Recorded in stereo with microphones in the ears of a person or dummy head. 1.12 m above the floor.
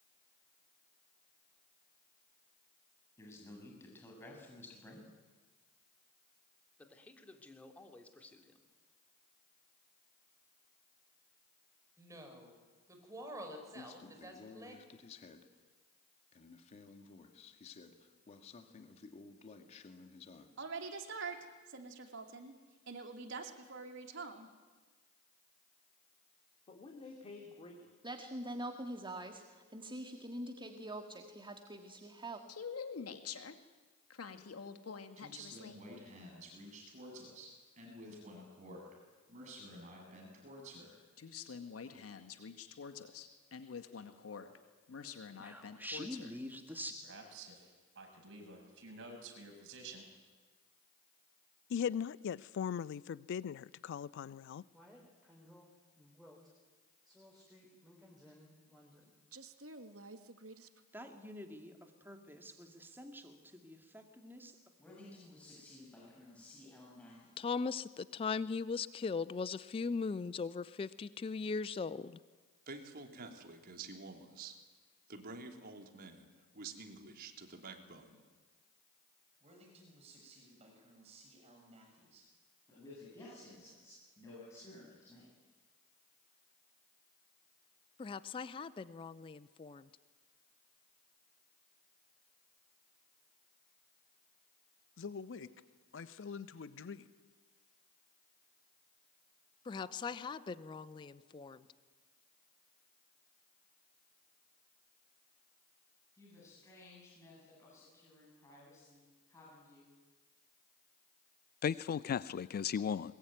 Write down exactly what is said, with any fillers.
But the hatred of Juno always pursued him. No, the quarrel itself is as plain. He lifted his head, and in a failing voice, he said, while something of the old light shone in his eyes. "All ready to start," said Mister Fulton, "and it will be dusk before we reach home." But when they paid greatly... Let him then open his eyes and see if he can indicate the object he had previously held. "Human nature," cried the old boy impetuously. Two slim white hands reached towards us, and with one accord, Mercer and I bent towards her. Two slim white hands reached towards us, and with one accord, Mercer and I bent towards her. She leaves the... Perhaps if I could leave a few notes for your physician. He had not yet formally forbidden her to call upon Ralph. Wyatt, Kendall, and Wilkes, Cecil Street, Lincoln's Inn, London. Just there lies the greatest... That unity of purpose was essential to the effectiveness of... Worthington was succeeded by Colonel C L Knapp. Thomas, at the time he was killed, was a few moons over fifty-two years old. Faithful Catholic as he was, the brave old man was English to the backbone. Worthington was succeeded by Colonel C L Matthews. But with the death instance, no experiment is made. Perhaps I have been wrongly informed. Though awake, I fell into a dream. Perhaps I have been wrongly informed. You've a strange method of securing privacy, haven't you? Faithful Catholic as he was,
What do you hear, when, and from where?
3.2 s a man speaking: 15° left (ahead or behind), 7 m; by 5.1 s 10° left (ahead or behind), 6 m
6.8 s a man speaking: 10° left (ahead or behind), 2.5 m
12.0 s a woman speaking: 20° right (ahead or behind), 5.5 m
13.8 s a man speaking: 40° left (ahead or behind), 1.9 m
20.6 s a woman speaking: 65° right (ahead or behind), 2.5 m
26.7 s a man speaking: 30° left (ahead or behind), 2.5 m
28.0 s a woman speaking: 25° right (ahead or behind), 2.0 m
32.5 s a woman speaking: 75° left (ahead or behind), 2 m
35.2 s a man speaking: 45° right (ahead or behind), 8 m
41.2 s a man speaking: 65° left (ahead or behind), 1.8 m
45.4 s a man speaking: 10° right (ahead or behind), 1.7 m
47.0 s a man speaking: 75° right (ahead or behind), 6 m
51.7 s a woman speaking: 60° left (ahead or behind), 0.6 m
54.7 s a woman speaking: 5° right (ahead or behind), 4 m
59.3 s a woman speaking: 75° right (ahead or behind), 2.0 m
60.9 s a woman speaking: 10° right (ahead or behind), 2 m
64.8 s a man speaking: 5° left (ahead or behind), 7.5 m
67.4 s a woman speaking: 25° left (ahead or behind), 0.6 m
72.7 s a man speaking: 55° right (ahead or behind), 3.5 m
79.4 s a man speaking: 40° right (ahead or behind), 7.5 m
82.7 s a man speaking: 20° left (ahead or behind), 10 m
88.0 s a woman speaking: 20° left (ahead or behind), 0.6 m
95.0 s a man speaking: 55° left (ahead or behind), 1.1 m
99.7 s a woman speaking: 25° left (ahead or behind), 0.9 m
106.2 s a woman speaking: 20° left (ahead or behind), 8 m
111.6 s a man speaking: 45° left (ahead or behind), 0.6 m